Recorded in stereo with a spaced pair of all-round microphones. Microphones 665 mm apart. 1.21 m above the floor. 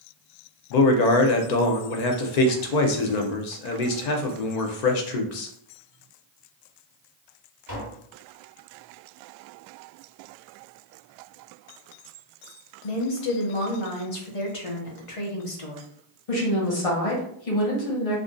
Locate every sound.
0.7 s a man speaking: 80° left, 0.6 m
7.7 s tapping: 30° left (ahead or behind), 1.6 m
12.8 s a woman speaking: 55° left (ahead or behind), 0.7 m
16.3 s a woman speaking: 60° left (ahead or behind), 0.9 m